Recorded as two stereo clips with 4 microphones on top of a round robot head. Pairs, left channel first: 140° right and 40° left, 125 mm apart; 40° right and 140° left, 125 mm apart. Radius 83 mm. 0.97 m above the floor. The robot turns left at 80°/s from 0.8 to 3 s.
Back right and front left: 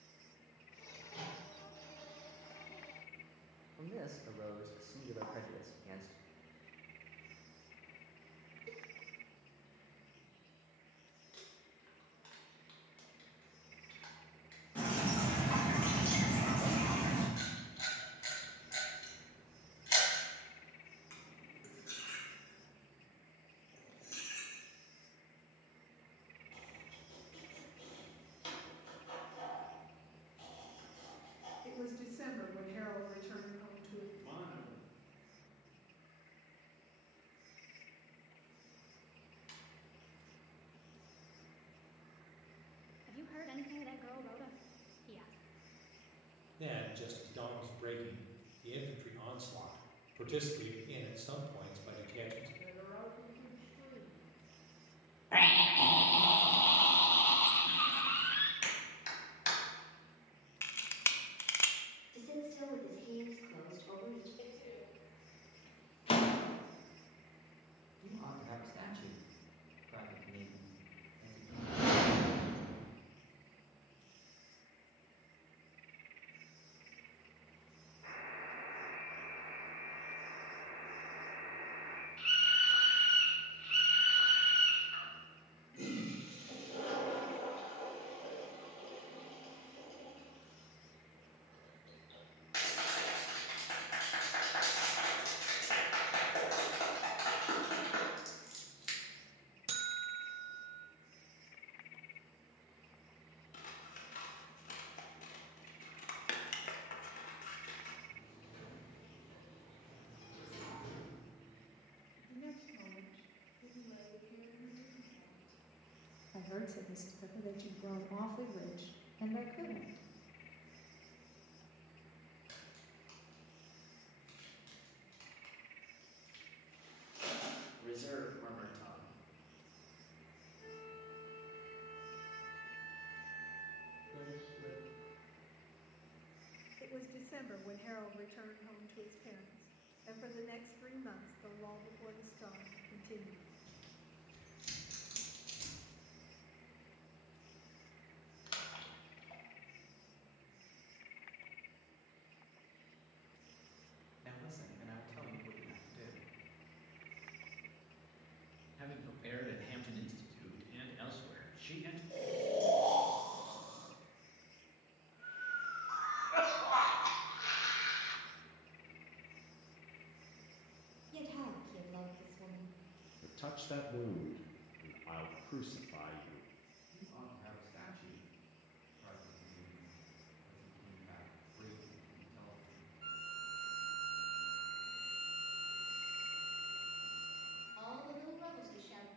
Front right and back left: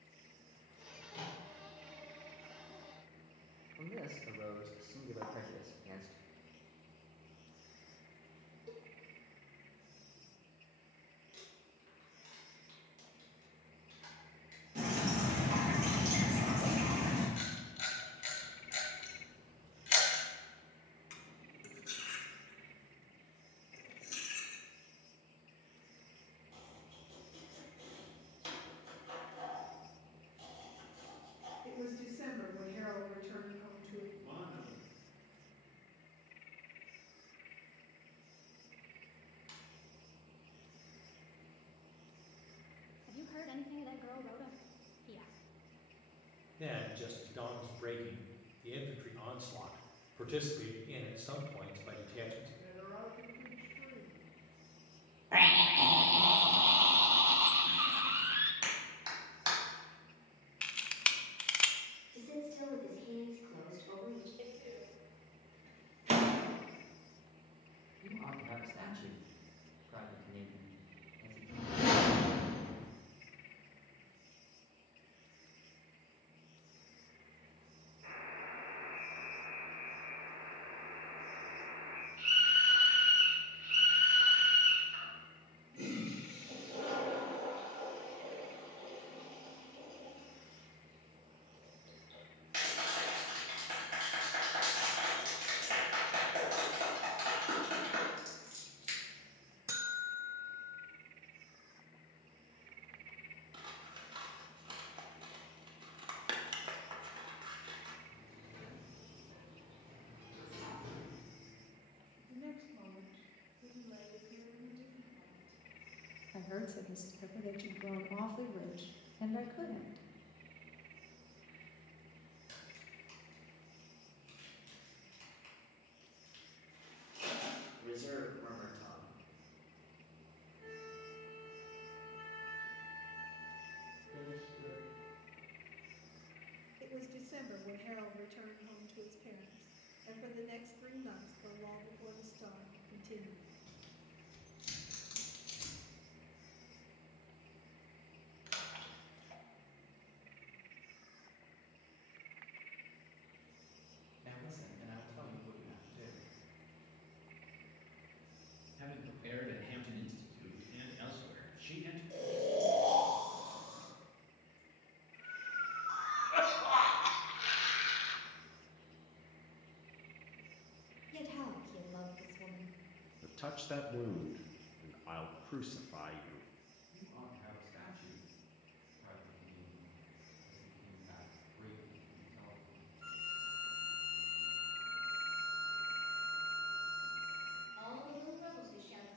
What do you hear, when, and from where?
0.9 s a microwave: 70° right, 2 m; by 1.4 s 110° right, 2 m
3.8 s a man speaking: 95° left, 0.6 m
5.2 s a thud: 65° left, 0.5 m
8.7 s a cowbell: 80° left, 0.8 m
11.3 s crumpling: 140° left, 1.9 m
14.8 s dripping: 145° left, 2 m
17.4 s a camera shutter: 75° right, 1.8 m
21.1 s cutlery clinking: 70° right, 0.8 m
26.5 s chopping: 175° left, 2 m
31.6 s a woman speaking: 125° left, 1.8 m
34.1 s a man speaking: 135° left, 2 m
39.5 s a ringtone: 175° right, 1.9 m
43.1 s a woman speaking: 55° right, 0.6 m
46.6 s a man speaking: 65° left, 1.3 m
52.6 s a woman speaking: 170° left, 1.1 m
55.3 s a scream: 175° left, 0.6 m
58.6 s a clap: 165° right, 1.7 m
60.6 s a camera shutter: 105° right, 0.5 m
62.1 s a woman speaking: 160° left, 3 m
64.4 s a door slam: 175° left, 0.6 m
68.0 s a man speaking: 85° left, 1.4 m
71.5 s a whoosh: 65° right, 1.6 m
78.0 s a buzzer: 160° left, 3 m
82.2 s a scream: 135° left, 2.0 m
85.7 s a toilet flushing: straight behind, 2 m
92.5 s a clap: 155° left, 2.0 m
98.2 s scissors: 130° left, 2 m
99.7 s a buzzer: 75° left, 0.6 m
103.5 s scissors: 165° right, 0.5 m
108.1 s a sliding door: 175° left, 2 m
112.2 s a woman speaking: straight behind, 1.5 m
116.3 s a woman speaking: 85° right, 0.9 m
122.5 s a crack: 115° left, 2 m
127.8 s a man speaking: 135° left, 2 m
130.6 s a flute: straight behind, 1.5 m
134.1 s footsteps: 115° left, 2.5 m
136.8 s a woman speaking: 150° left, 0.6 m
143.7 s tearing paper: straight ahead, 1.3 m
148.5 s a splash: 165° left, 0.7 m
154.2 s a man speaking: 130° left, 1.2 m
158.8 s a man speaking: 135° left, 1.4 m
162.1 s snoring: 145° left, 2.0 m
165.9 s a cough: 75° right, 1.0 m
171.1 s a woman speaking: 10° right, 0.9 m
173.2 s a man speaking: 120° right, 0.5 m
176.9 s a man speaking: 140° left, 2.5 m
183.0 s a violin: 70° left, 1.1 m
187.8 s a woman speaking: 125° left, 2 m